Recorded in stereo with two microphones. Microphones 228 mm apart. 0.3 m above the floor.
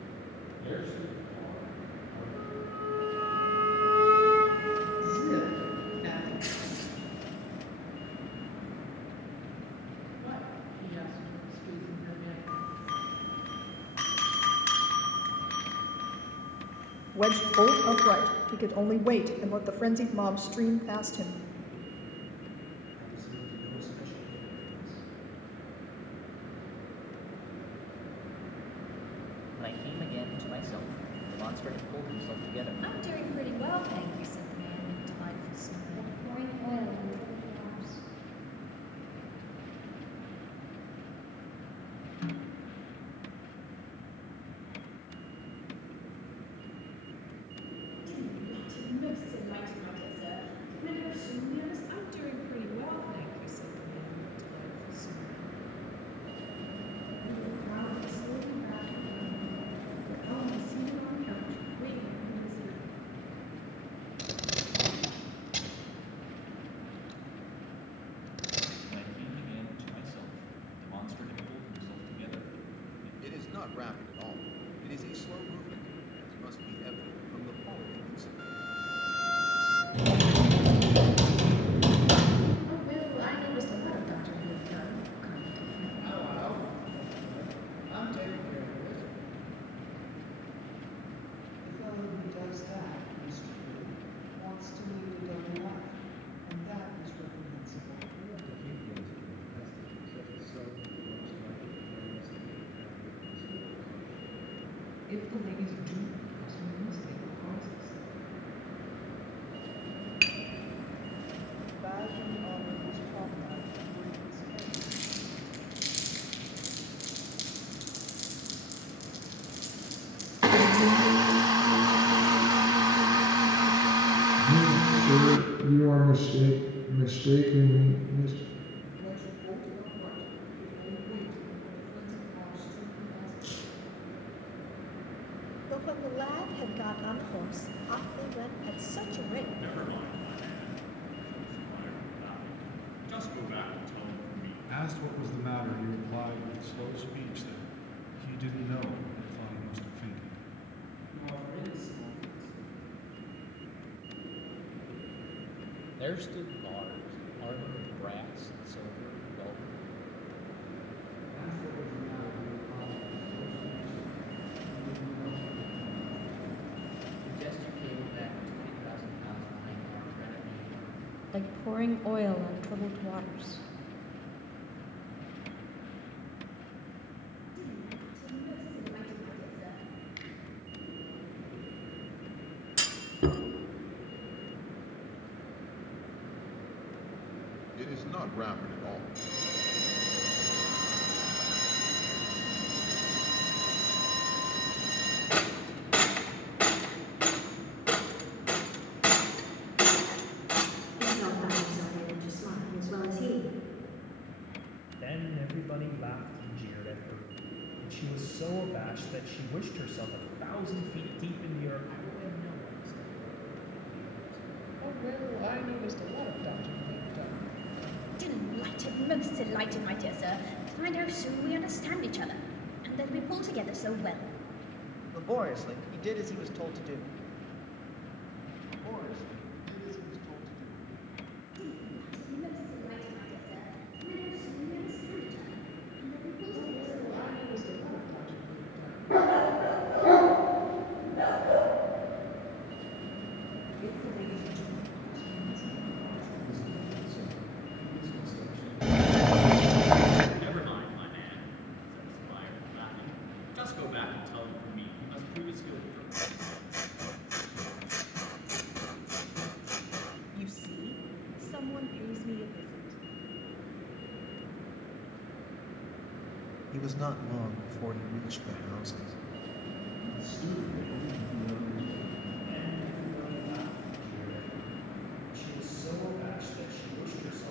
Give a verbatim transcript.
Wedged bolt upright, he could only wait and let the frenzied mob stream past him. When I came again to myself, the monster had pulled himself together. I'm doing pretty well, thank you, said the man with a delightful smile. Pouring oil on the little flowers. I'm doing pretty well, thank you, said the man with a delightful smile. The crowd went slowly back to the room, where Ellen was seated on the couch, waiting for her visitor. When I came again to myself, the monster had pulled himself together. It is not rapid at all. It is a slow movement, as must be evident from the following incident. I noticed a lot about your little gun, commented Frank. Oh, well, that's good. I'm taking care of it. The fellow who does that, Mister Finn, wants to leave the gun alive, and that is reprehensible. We have to keep things for the investigators. If so, most likely the fellow is taking care of it as a precaution. If the ladies do need us, we must take reprisals. The badge and the honor of his comrade were in his hand. Sir, you are mistake, mistaken, mis Wedged bolt upright, he could only wait and let the frenzied mob stream past him. But when the lad had got on the horse, off they went at such a rate. Never mind, my man, said the squire, laughing. Just go back and tell him from me. Asked what was the matter, he replied with slow speech that he didn't know, but thought he must have fainted. Nor for any small concern. There stood Bars, armored of brass and silver and velvet. Asked what was the matter, he replied with slow speech that he didn't know, but thought he must have fainted. The jester cabled back a twenty thousand pounds flying car right at New York. Like pouring oil on troubled waters. Do you not notice the light, my dear sir? It is not rapid at all. He felt that his son able to smile as well as he. Then everybody laughed and jeered at her, and she was so abashed that she wished herself a thousand feet deep in the earth where no one except Brother Octavian was. Oh, well, I noticed a lot about your little gun, commented. Delighted, most delighted, my dear sir, to find how soon we understand each other, and that we pull together so well. Laboriously, he did as he was told to do. Laboriously, he did as he was told to do. Delighted, most delighted, my dear sir, to find how soon we understand each other, and that we pull together so well. I noticed a lot about your little gun. If the ladies do need us, we must take reprisals. It is difficult, sir. He is most actually. Never mind, my man, said the squire, laughing. Just go back and tell him from me he must prove his guilt first. You see, someone pays me a visit. He was not long before he reached the houses. He stood there the other day. Then everybody laughed and jeered at her, and she was so abashed that she wished herself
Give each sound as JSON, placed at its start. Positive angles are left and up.
{"t": 0.6, "sound": "a man speaking", "side_deg": 80, "distance_m": 6.5}
{"t": 2.3, "sound": "a flute", "side_deg": -10, "distance_m": 1.0}
{"t": 5.0, "sound": "a woman speaking", "side_deg": 50, "distance_m": 5.5}
{"t": 6.4, "sound": "tearing paper", "side_deg": 75, "distance_m": 2.0}
{"t": 10.2, "sound": "a woman speaking", "side_deg": 75, "distance_m": 5.0}
{"t": 12.5, "sound": "a doorbell", "side_deg": 10, "distance_m": 2.5}
{"t": 17.1, "sound": "a woman speaking", "side_deg": 10, "distance_m": 1.2}
{"t": 23.0, "sound": "a man speaking", "side_deg": 65, "distance_m": 4.0}
{"t": 29.6, "sound": "a man speaking", "side_deg": 10, "distance_m": 0.9}
{"t": 32.8, "sound": "a woman speaking", "side_deg": 35, "distance_m": 2.0}
{"t": 36.0, "sound": "a woman speaking", "side_deg": 20, "distance_m": 5.5}
{"t": 42.2, "sound": "a snare drum", "side_deg": 85, "distance_m": 0.7}
{"t": 48.1, "sound": "a woman speaking", "side_deg": 65, "distance_m": 6.5}
{"t": 51.9, "sound": "a woman speaking", "side_deg": 35, "distance_m": 2.5}
{"t": 57.2, "sound": "a woman speaking", "side_deg": 55, "distance_m": 4.5}
{"t": 64.2, "sound": "tape being pulled", "side_deg": -35, "distance_m": 1.2}
{"t": 68.9, "sound": "a man speaking", "side_deg": 35, "distance_m": 2.0}
{"t": 73.2, "sound": "a man speaking", "side_deg": 0, "distance_m": 1.0}
{"t": 78.4, "sound": "a violin", "side_deg": 0, "distance_m": 0.8}
{"t": 79.9, "sound": "typing on a keyboard", "side_deg": -30, "distance_m": 1.3}
{"t": 82.7, "sound": "a woman speaking", "side_deg": 55, "distance_m": 2.5}
{"t": 86.0, "sound": "a man speaking", "side_deg": 20, "distance_m": 5.0}
{"t": 91.7, "sound": "a woman speaking", "side_deg": 25, "distance_m": 4.0}
{"t": 98.2, "sound": "a man speaking", "side_deg": -5, "distance_m": 4.5}
{"t": 105.1, "sound": "a woman speaking", "side_deg": -5, "distance_m": 4.5}
{"t": 110.2, "sound": "tapping", "side_deg": -45, "distance_m": 0.7}
{"t": 111.7, "sound": "a woman speaking", "side_deg": -10, "distance_m": 1.2}
{"t": 114.6, "sound": "crumpling", "side_deg": 55, "distance_m": 3.0}
{"t": 120.4, "sound": "a blender", "side_deg": -20, "distance_m": 0.6}
{"t": 124.4, "sound": "a man speaking", "side_deg": -15, "distance_m": 3.0}
{"t": 129.0, "sound": "a woman speaking", "side_deg": 45, "distance_m": 7.5}
{"t": 133.4, "sound": "tearing paper", "side_deg": 75, "distance_m": 1.9}
{"t": 135.7, "sound": "a woman speaking", "side_deg": 35, "distance_m": 1.0}
{"t": 139.6, "sound": "a man speaking", "side_deg": 50, "distance_m": 2.5}
{"t": 144.7, "sound": "a man speaking", "side_deg": 50, "distance_m": 1.8}
{"t": 151.1, "sound": "a man speaking", "side_deg": 65, "distance_m": 7.5}
{"t": 156.0, "sound": "a man speaking", "side_deg": 25, "distance_m": 1.0}
{"t": 161.3, "sound": "a man speaking", "side_deg": 15, "distance_m": 5.5}
{"t": 167.2, "sound": "a man speaking", "side_deg": 35, "distance_m": 4.0}
{"t": 171.3, "sound": "a woman speaking", "side_deg": 5, "distance_m": 1.1}
{"t": 177.6, "sound": "a woman speaking", "side_deg": 45, "distance_m": 3.0}
{"t": 180.2, "sound": "a finger snap", "side_deg": -20, "distance_m": 2.0}
{"t": 182.8, "sound": "a clunk", "side_deg": -65, "distance_m": 0.8}
{"t": 187.8, "sound": "a man speaking", "side_deg": 5, "distance_m": 0.9}
{"t": 189.2, "sound": "a bell", "side_deg": 65, "distance_m": 2.5}
{"t": 195.3, "sound": "a rattle", "side_deg": 5, "distance_m": 0.9}
{"t": 201.0, "sound": "a woman speaking", "side_deg": 10, "distance_m": 4.0}
{"t": 205.0, "sound": "a man speaking", "side_deg": 35, "distance_m": 1.1}
{"t": 211.9, "sound": "a man speaking", "side_deg": -10, "distance_m": 2.5}
{"t": 214.8, "sound": "a woman speaking", "side_deg": -30, "distance_m": 1.3}
{"t": 218.2, "sound": "a woman speaking", "side_deg": 45, "distance_m": 1.2}
{"t": 225.1, "sound": "a man speaking", "side_deg": 0, "distance_m": 1.1}
{"t": 228.7, "sound": "a man speaking", "side_deg": 20, "distance_m": 2.5}
{"t": 231.6, "sound": "a woman speaking", "side_deg": 15, "distance_m": 4.5}
{"t": 236.5, "sound": "a woman speaking", "side_deg": 55, "distance_m": 6.0}
{"t": 239.1, "sound": "a dog barking", "side_deg": 50, "distance_m": 7.5}
{"t": 243.8, "sound": "a woman speaking", "side_deg": 45, "distance_m": 6.5}
{"t": 246.4, "sound": "a man speaking", "side_deg": 40, "distance_m": 6.5}
{"t": 248.8, "sound": "boiling", "side_deg": -5, "distance_m": 0.8}
{"t": 250.4, "sound": "a man speaking", "side_deg": 65, "distance_m": 2.5}
{"t": 256.1, "sound": "scissors", "side_deg": 10, "distance_m": 0.6}
{"t": 260.3, "sound": "a woman speaking", "side_deg": -5, "distance_m": 0.9}
{"t": 266.7, "sound": "a man speaking", "side_deg": 0, "distance_m": 0.9}
{"t": 270.0, "sound": "a woman speaking", "side_deg": 25, "distance_m": 2.5}
{"t": 272.4, "sound": "a man speaking", "side_deg": 40, "distance_m": 6.5}